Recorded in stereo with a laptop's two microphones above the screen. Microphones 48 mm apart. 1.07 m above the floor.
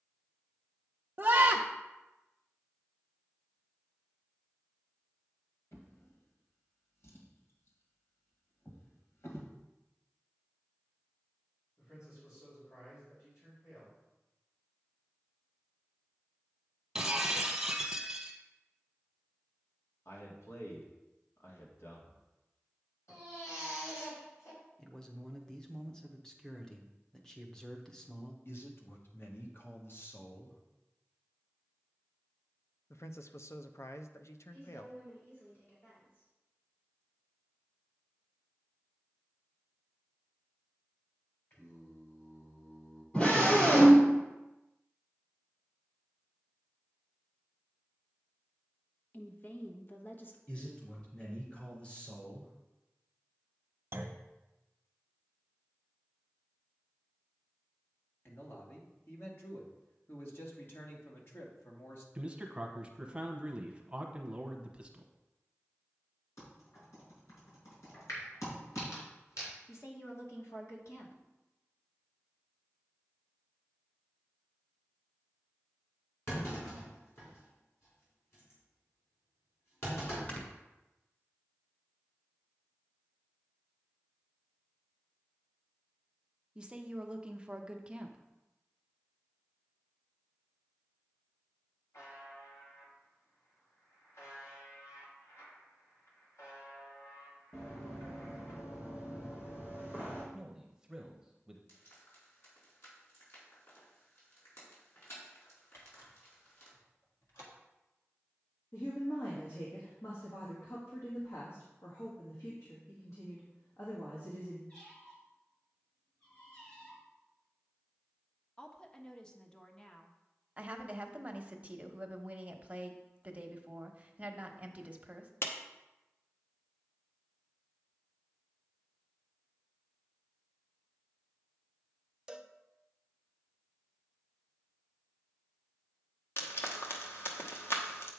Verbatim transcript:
The princess was so surprised that she turned pale. I had played, I had done. It was in one of these moments of obscurity that she observed a small... Is it what many call the soul? The princess was so surprised that she turned He's pale. The one who easily take offense. In vain the legis- Is it what many call the soul? In the lobby, he met Druid, who was just returning from a trip for more... To Mister Crocker's profound relief, Ogden lowered the pistol. You say you are looking for a good camp. You say you are looking for a good camp. Noli thrills with... The human mind, I take it, must have either comfort in the past or hope in the future, he continued. Otherwise it is in... I'll put a notice in the door now. I happen to have the money, said Tito, who had been winning at play the day before and had not emptied his purse.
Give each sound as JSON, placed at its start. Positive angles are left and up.
{"t": 1.2, "sound": "a scream", "side_deg": -35, "distance_m": 0.7}
{"t": 5.7, "sound": "a drawer", "side_deg": 60, "distance_m": 1.9}
{"t": 11.8, "sound": "a man speaking", "side_deg": 80, "distance_m": 4.5}
{"t": 16.9, "sound": "breaking glass", "side_deg": -10, "distance_m": 1.2}
{"t": 20.1, "sound": "a man speaking", "side_deg": 65, "distance_m": 2.0}
{"t": 23.1, "sound": "a baby crying", "side_deg": 85, "distance_m": 3.0}
{"t": 24.8, "sound": "a man speaking", "side_deg": 15, "distance_m": 0.9}
{"t": 28.4, "sound": "a man speaking", "side_deg": 50, "distance_m": 1.2}
{"t": 32.9, "sound": "a man speaking", "side_deg": 65, "distance_m": 0.5}
{"t": 34.5, "sound": "a woman speaking", "side_deg": 50, "distance_m": 3.0}
{"t": 41.5, "sound": "singing", "side_deg": 50, "distance_m": 3.0}
{"t": 43.1, "sound": "a scream", "side_deg": 25, "distance_m": 3.0}
{"t": 49.1, "sound": "a woman speaking", "side_deg": 40, "distance_m": 1.4}
{"t": 50.5, "sound": "a man speaking", "side_deg": 30, "distance_m": 3.0}
{"t": 53.9, "sound": "a clunk", "side_deg": -50, "distance_m": 1.2}
{"t": 58.2, "sound": "a man speaking", "side_deg": 50, "distance_m": 2.0}
{"t": 62.1, "sound": "a man speaking", "side_deg": -20, "distance_m": 0.9}
{"t": 66.4, "sound": "typing on a keyboard", "side_deg": 80, "distance_m": 4.5}
{"t": 68.1, "sound": "a crack", "side_deg": 75, "distance_m": 4.5}
{"t": 69.7, "sound": "a woman speaking", "side_deg": 65, "distance_m": 1.9}
{"t": 76.3, "sound": "a clunk", "side_deg": 55, "distance_m": 4.0}
{"t": 80.3, "sound": "snoring", "side_deg": 30, "distance_m": 1.7}
{"t": 86.5, "sound": "a woman speaking", "side_deg": -20, "distance_m": 0.7}
{"t": 91.9, "sound": "a buzzer", "side_deg": 75, "distance_m": 2.0}
{"t": 97.5, "sound": "running footsteps", "side_deg": 65, "distance_m": 3.0}
{"t": 100.3, "sound": "a man speaking", "side_deg": -10, "distance_m": 0.7}
{"t": 101.7, "sound": "frying", "side_deg": 60, "distance_m": 4.5}
{"t": 105.7, "sound": "a camera shutter", "side_deg": 65, "distance_m": 1.7}
{"t": 108.7, "sound": "a woman speaking", "side_deg": 70, "distance_m": 1.6}
{"t": 114.7, "sound": "a squeak", "side_deg": 30, "distance_m": 2.0}
{"t": 118.6, "sound": "a woman speaking", "side_deg": 15, "distance_m": 1.1}
{"t": 120.6, "sound": "a woman speaking", "side_deg": -25, "distance_m": 1.1}
{"t": 125.4, "sound": "a clap", "side_deg": 55, "distance_m": 0.9}
{"t": 132.3, "sound": "a cowbell", "side_deg": -15, "distance_m": 0.6}
{"t": 136.4, "sound": "frying", "side_deg": 55, "distance_m": 0.9}